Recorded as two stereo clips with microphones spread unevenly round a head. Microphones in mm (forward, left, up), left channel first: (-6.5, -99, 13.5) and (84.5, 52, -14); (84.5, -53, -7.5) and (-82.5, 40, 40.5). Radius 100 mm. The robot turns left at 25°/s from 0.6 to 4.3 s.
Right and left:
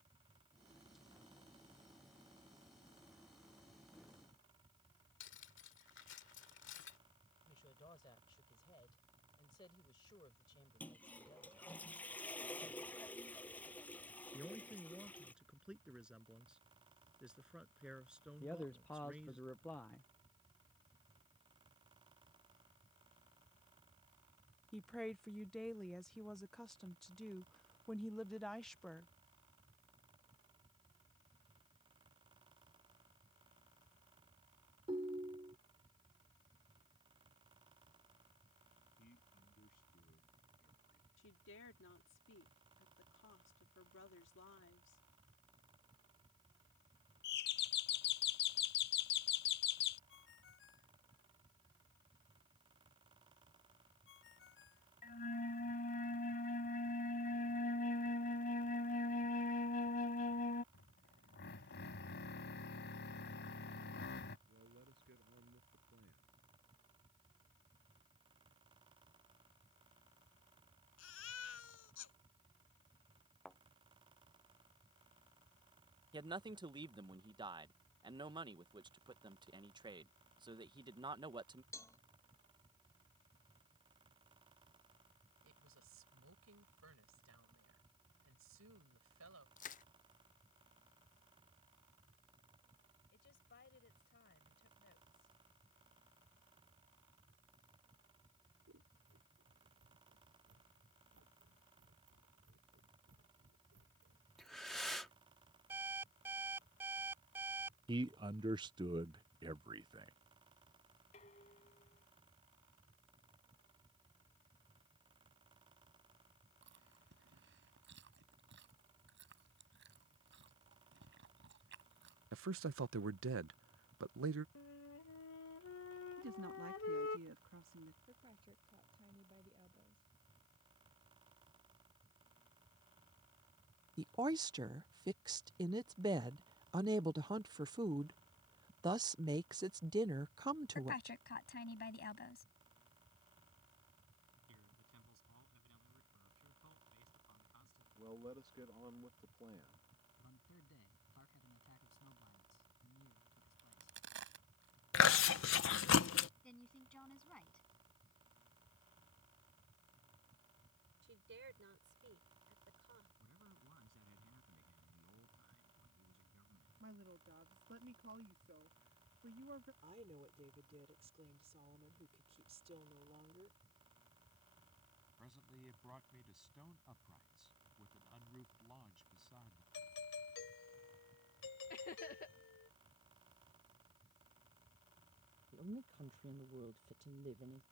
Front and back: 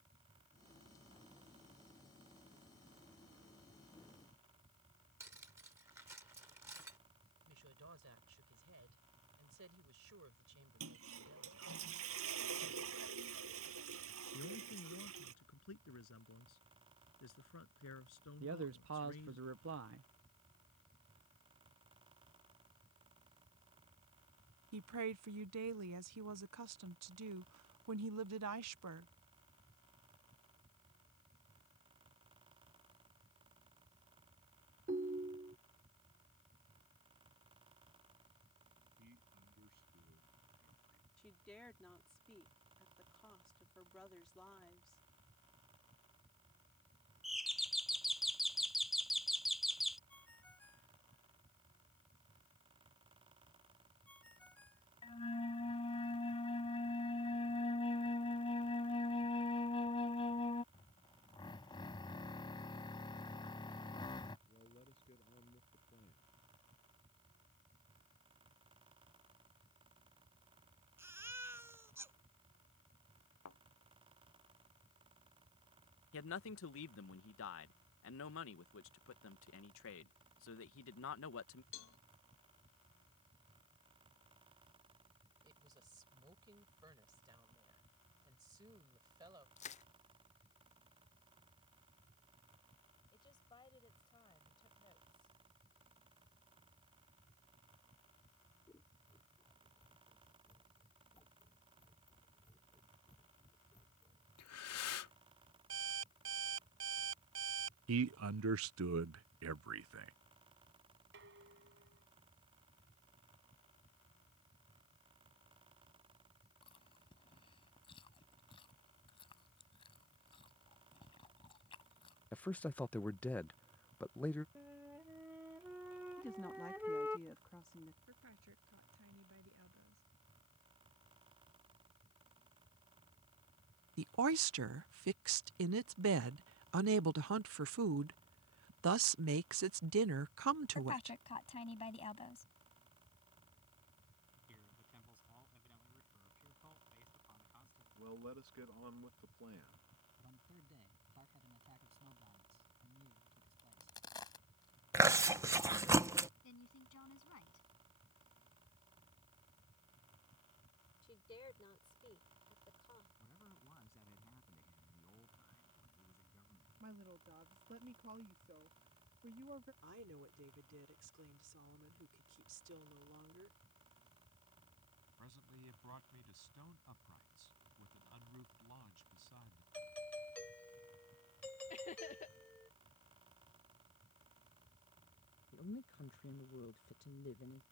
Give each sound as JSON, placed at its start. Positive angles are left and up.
{"t": 5.2, "sound": "cutlery clinking", "azimuth_deg": -135}
{"t": 7.5, "sound": "a woman speaking", "azimuth_deg": 170}
{"t": 10.8, "sound": "a toilet flushing", "azimuth_deg": 160}
{"t": 14.3, "sound": "a man speaking", "azimuth_deg": -25}
{"t": 18.4, "sound": "a man speaking", "azimuth_deg": 160}
{"t": 24.7, "sound": "a woman speaking", "azimuth_deg": 150}
{"t": 34.9, "sound": "a ringtone", "azimuth_deg": 125}
{"t": 39.0, "sound": "a man speaking", "azimuth_deg": -170}
{"t": 41.2, "sound": "a woman speaking", "azimuth_deg": -120}
{"t": 47.2, "sound": "a doorbell", "azimuth_deg": -110}
{"t": 50.1, "sound": "a ringtone", "azimuth_deg": -115}
{"t": 55.0, "sound": "a flute", "azimuth_deg": -100}
{"t": 60.7, "sound": "a drill", "azimuth_deg": -100}
{"t": 64.5, "sound": "a man speaking", "azimuth_deg": 35}
{"t": 71.0, "sound": "a baby crying", "azimuth_deg": -130}
{"t": 73.5, "sound": "a thud", "azimuth_deg": -35}
{"t": 76.1, "sound": "a man speaking", "azimuth_deg": -5}
{"t": 81.7, "sound": "a cowbell", "azimuth_deg": -50}
{"t": 85.4, "sound": "a woman speaking", "azimuth_deg": 80}
{"t": 89.6, "sound": "crushing", "azimuth_deg": -75}
{"t": 93.1, "sound": "a woman speaking", "azimuth_deg": -100}
{"t": 98.7, "sound": "scissors", "azimuth_deg": 50}
{"t": 104.4, "sound": "breathing", "azimuth_deg": -35}
{"t": 105.7, "sound": "an alarm clock", "azimuth_deg": 145}
{"t": 107.9, "sound": "a man speaking", "azimuth_deg": 130}
{"t": 111.1, "sound": "dishes clattering", "azimuth_deg": 180}
{"t": 116.6, "sound": "chewing", "azimuth_deg": 40}
{"t": 122.3, "sound": "a man speaking", "azimuth_deg": 60}
{"t": 124.5, "sound": "a flute", "azimuth_deg": -125}
{"t": 126.2, "sound": "a woman speaking", "azimuth_deg": 55}
{"t": 128.1, "sound": "a woman speaking", "azimuth_deg": 130}
{"t": 134.0, "sound": "a woman speaking", "azimuth_deg": 125}
{"t": 140.8, "sound": "a woman speaking", "azimuth_deg": -90}
{"t": 144.5, "sound": "a man speaking", "azimuth_deg": 70}
{"t": 147.9, "sound": "a man speaking", "azimuth_deg": 130}
{"t": 150.2, "sound": "a man speaking", "azimuth_deg": -150}
{"t": 153.6, "sound": "a crack", "azimuth_deg": 45}
{"t": 154.9, "sound": "chewing", "azimuth_deg": -135}
{"t": 156.4, "sound": "a woman speaking", "azimuth_deg": -35}
{"t": 161.0, "sound": "a woman speaking", "azimuth_deg": 40}
{"t": 163.2, "sound": "a man speaking", "azimuth_deg": 50}
{"t": 166.8, "sound": "a woman speaking", "azimuth_deg": 100}
{"t": 169.8, "sound": "a woman speaking", "azimuth_deg": 125}
{"t": 175.2, "sound": "a man speaking", "azimuth_deg": 150}
{"t": 179.7, "sound": "a doorbell", "azimuth_deg": -115}
{"t": 181.7, "sound": "laughter", "azimuth_deg": -80}
{"t": 185.5, "sound": "a woman speaking", "azimuth_deg": 10}